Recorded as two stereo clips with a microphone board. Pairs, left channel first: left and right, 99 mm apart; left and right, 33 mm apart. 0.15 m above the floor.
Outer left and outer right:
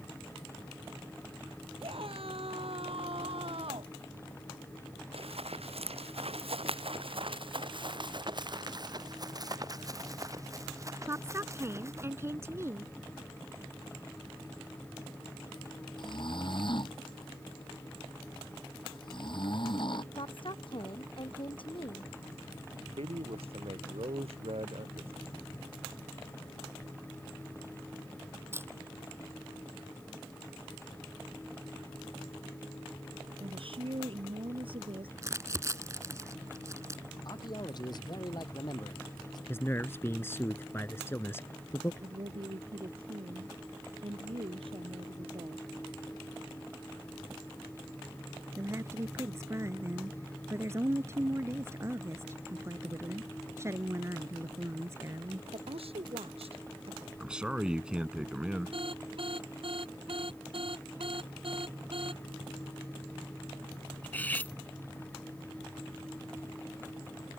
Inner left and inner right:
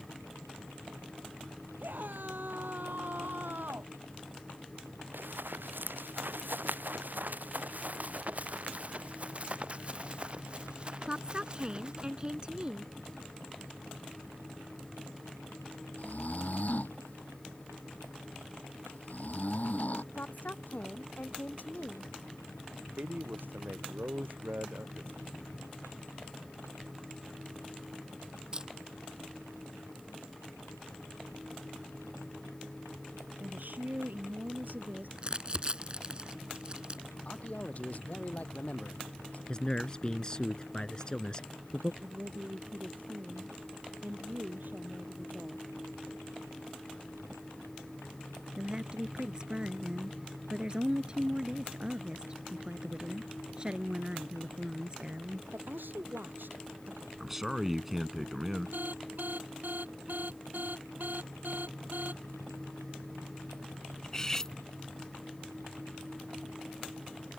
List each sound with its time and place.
1.8 s a scream: 70° right (ahead or behind); by 3.9 s 75° right (ahead or behind)
5.1 s running footsteps: 75° right (ahead or behind); by 12.1 s 30° right (ahead or behind)
11.1 s a woman speaking: 30° right (ahead or behind)
16.0 s snoring: 55° left (ahead or behind)
20.1 s a woman speaking: 60° left (ahead or behind)
22.9 s a man speaking: 80° right
28.5 s a camera shutter: 25° right (ahead or behind)
33.4 s a woman speaking: 65° right (ahead or behind)
35.2 s crumpling: 30° right (ahead or behind)
37.2 s a man speaking: 45° left (ahead or behind)
39.5 s a man speaking: 25° left (ahead or behind)
42.0 s a woman speaking: 65° right (ahead or behind)
48.6 s a woman speaking: 30° right (ahead or behind)
55.5 s a woman speaking: 80° right
57.2 s a man speaking: 10° right (ahead or behind)
58.7 s an alarm: 65° right (ahead or behind)
64.0 s cutlery clinking: 20° left (ahead or behind)